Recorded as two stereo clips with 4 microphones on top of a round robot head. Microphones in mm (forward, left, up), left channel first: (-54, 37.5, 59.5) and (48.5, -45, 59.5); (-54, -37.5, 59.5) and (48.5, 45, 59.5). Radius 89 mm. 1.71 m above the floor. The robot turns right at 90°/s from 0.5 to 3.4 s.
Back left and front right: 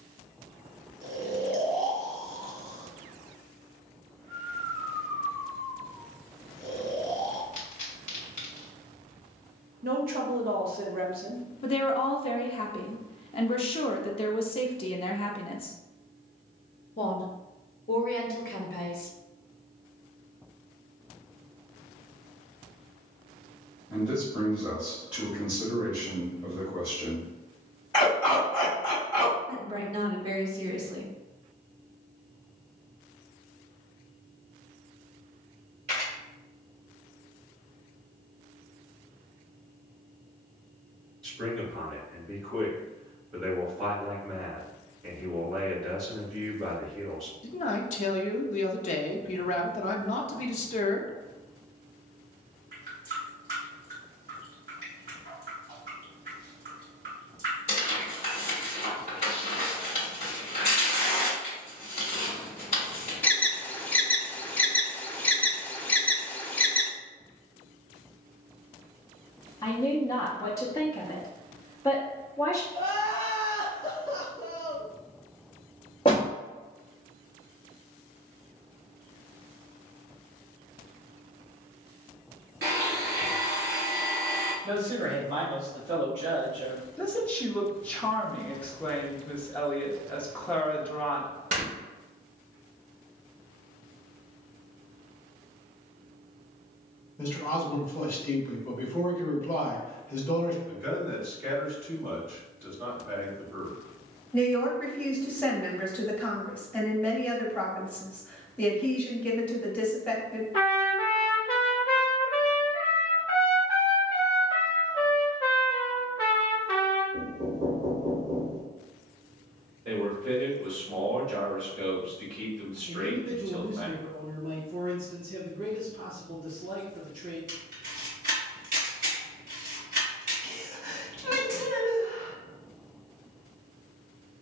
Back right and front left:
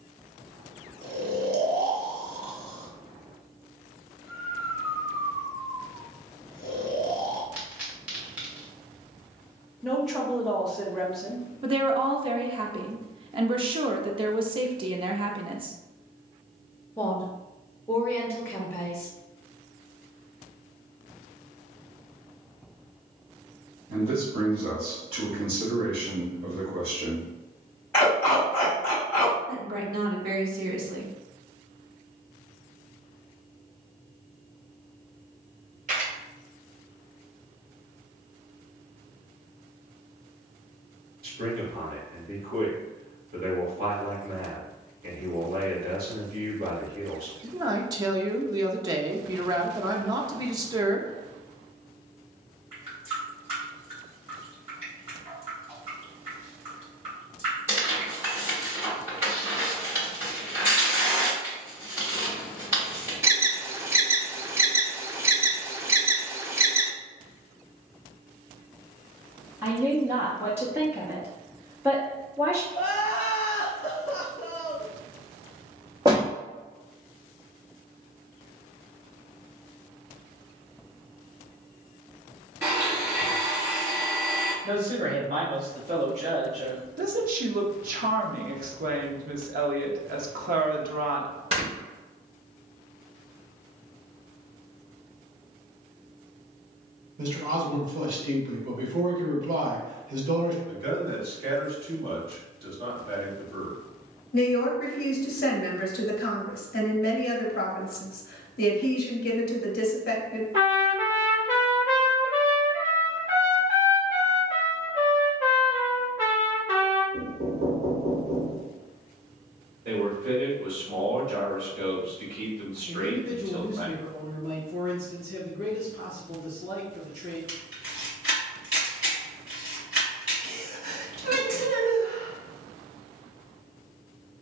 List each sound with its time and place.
1.0 s snoring: 10° right, 0.9 m; by 7.4 s 155° right, 0.9 m
7.5 s a pop: 115° left, 0.7 m
9.8 s a woman speaking: 55° right, 0.6 m
11.6 s a woman speaking: 90° left, 0.6 m
17.0 s a woman speaking: 150° left, 0.7 m
23.9 s a man speaking: 35° left, 1.6 m
27.9 s a dog barking: 160° left, 1.1 m
29.5 s a woman speaking: 25° left, 0.9 m
35.9 s a camera shutter: 5° left, 1.8 m
41.2 s a man speaking: 20° left, 1.9 m
47.4 s a man speaking: 105° left, 0.6 m
52.7 s a running tap: 10° right, 1.5 m
57.7 s tearing paper: 110° left, 1.2 m
63.2 s an alarm: 80° left, 0.6 m
69.6 s a woman speaking: 100° left, 0.6 m
72.7 s crying: 100° right, 0.8 m
76.0 s a door slam: 95° left, 0.9 m
82.6 s a blender: 35° right, 1.0 m
84.6 s a man speaking: straight ahead, 1.3 m
87.0 s a woman speaking: 60° left, 0.7 m
91.5 s snoring: 5° right, 1.0 m
97.2 s a man speaking: 70° left, 1.2 m
100.7 s a man speaking: 35° left, 1.8 m
104.3 s a woman speaking: 140° right, 0.8 m
110.5 s a trumpet: 95° left, 0.9 m
117.1 s knocking: 25° left, 1.9 m
119.8 s a man speaking: 10° left, 1.7 m
122.9 s a man speaking: 5° right, 1.7 m
127.5 s a camera shutter: 20° right, 1.7 m
130.4 s a sneeze: 35° left, 2.0 m